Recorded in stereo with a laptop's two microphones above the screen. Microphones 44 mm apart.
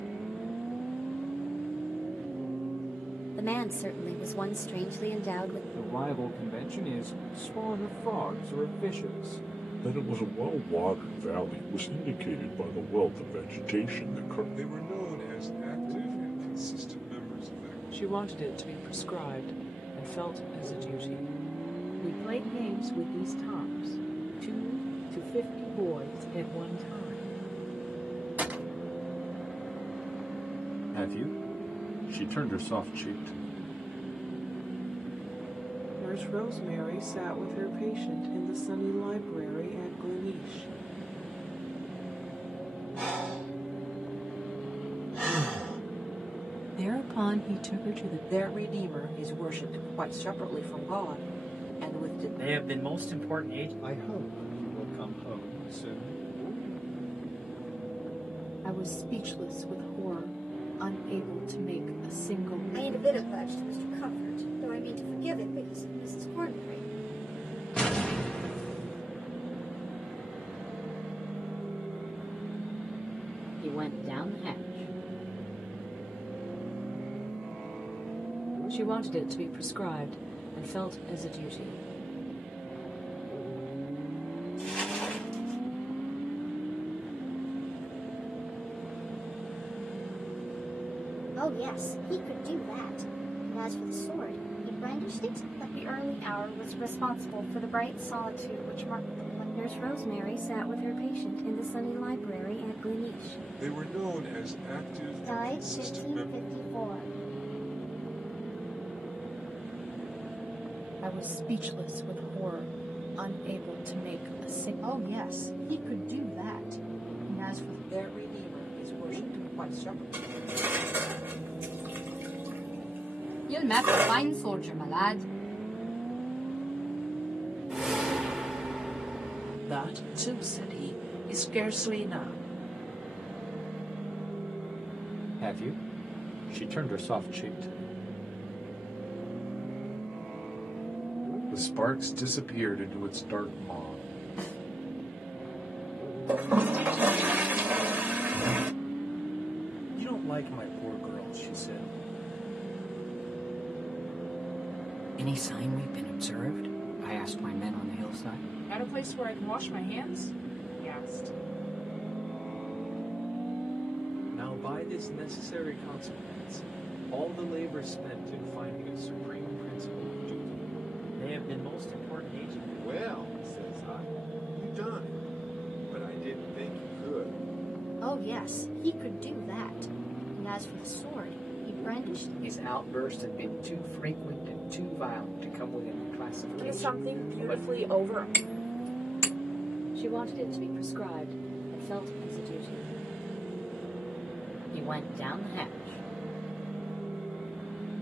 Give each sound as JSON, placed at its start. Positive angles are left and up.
{"t": 3.4, "sound": "a woman speaking", "side_deg": 55, "distance_m": 0.6}
{"t": 5.8, "sound": "a man speaking", "side_deg": 35, "distance_m": 0.6}
{"t": 9.8, "sound": "a man speaking", "side_deg": 35, "distance_m": 0.8}
{"t": 14.5, "sound": "a man speaking", "side_deg": -5, "distance_m": 1.3}
{"t": 17.9, "sound": "a woman speaking", "side_deg": 35, "distance_m": 0.5}
{"t": 22.0, "sound": "a woman speaking", "side_deg": 10, "distance_m": 0.5}
{"t": 28.4, "sound": "a gunshot", "side_deg": -35, "distance_m": 1.0}
{"t": 30.9, "sound": "a man speaking", "side_deg": 50, "distance_m": 1.7}
{"t": 36.0, "sound": "a woman speaking", "side_deg": -10, "distance_m": 1.1}
{"t": 43.0, "sound": "breathing", "side_deg": 40, "distance_m": 1.2}
{"t": 46.8, "sound": "a woman speaking", "side_deg": 10, "distance_m": 0.9}
{"t": 48.3, "sound": "a woman speaking", "side_deg": 45, "distance_m": 1.3}
{"t": 52.4, "sound": "a man speaking", "side_deg": -40, "distance_m": 0.9}
{"t": 53.8, "sound": "a man speaking", "side_deg": 30, "distance_m": 0.6}
{"t": 58.6, "sound": "a woman speaking", "side_deg": 40, "distance_m": 1.5}
{"t": 62.7, "sound": "a woman speaking", "side_deg": 60, "distance_m": 1.6}
{"t": 67.8, "sound": "an explosion", "side_deg": 25, "distance_m": 0.7}
{"t": 73.6, "sound": "a man speaking", "side_deg": 15, "distance_m": 0.9}
{"t": 78.7, "sound": "a woman speaking", "side_deg": 40, "distance_m": 0.7}
{"t": 84.6, "sound": "crumpling", "side_deg": 25, "distance_m": 1.0}
{"t": 91.4, "sound": "a woman speaking", "side_deg": 65, "distance_m": 1.5}
{"t": 95.8, "sound": "a woman speaking", "side_deg": 60, "distance_m": 1.8}
{"t": 99.5, "sound": "a woman speaking", "side_deg": 45, "distance_m": 0.7}
{"t": 103.6, "sound": "a man speaking", "side_deg": -10, "distance_m": 0.9}
{"t": 105.2, "sound": "a woman speaking", "side_deg": 70, "distance_m": 0.7}
{"t": 111.0, "sound": "a woman speaking", "side_deg": -40, "distance_m": 0.6}
{"t": 114.8, "sound": "a woman speaking", "side_deg": -50, "distance_m": 1.0}
{"t": 117.9, "sound": "a woman speaking", "side_deg": 65, "distance_m": 1.5}
{"t": 120.1, "sound": "cutlery clinking", "side_deg": -55, "distance_m": 0.6}
{"t": 123.5, "sound": "a woman speaking", "side_deg": 25, "distance_m": 0.9}
{"t": 127.7, "sound": "a whoosh", "side_deg": -5, "distance_m": 1.2}
{"t": 129.7, "sound": "a woman speaking", "side_deg": -20, "distance_m": 1.0}
{"t": 135.4, "sound": "a man speaking", "side_deg": 20, "distance_m": 0.7}
{"t": 141.5, "sound": "a man speaking", "side_deg": 60, "distance_m": 1.0}
{"t": 144.4, "sound": "a snare drum", "side_deg": 50, "distance_m": 1.2}
{"t": 146.3, "sound": "a toilet flushing", "side_deg": -45, "distance_m": 0.5}
{"t": 150.0, "sound": "a man speaking", "side_deg": 70, "distance_m": 0.6}
{"t": 155.2, "sound": "a man speaking", "side_deg": 5, "distance_m": 0.6}
{"t": 158.7, "sound": "a woman speaking", "side_deg": 55, "distance_m": 1.1}
{"t": 164.3, "sound": "a man speaking", "side_deg": 30, "distance_m": 1.1}
{"t": 171.2, "sound": "a man speaking", "side_deg": 20, "distance_m": 0.7}
{"t": 172.8, "sound": "a man speaking", "side_deg": -20, "distance_m": 1.5}
{"t": 178.0, "sound": "a woman speaking", "side_deg": 40, "distance_m": 0.7}
{"t": 182.4, "sound": "a man speaking", "side_deg": 70, "distance_m": 1.5}
{"t": 186.6, "sound": "a woman speaking", "side_deg": -60, "distance_m": 0.7}
{"t": 188.3, "sound": "hammering", "side_deg": 55, "distance_m": 1.2}
{"t": 189.9, "sound": "a woman speaking", "side_deg": 25, "distance_m": 1.0}
{"t": 194.7, "sound": "a man speaking", "side_deg": 50, "distance_m": 1.0}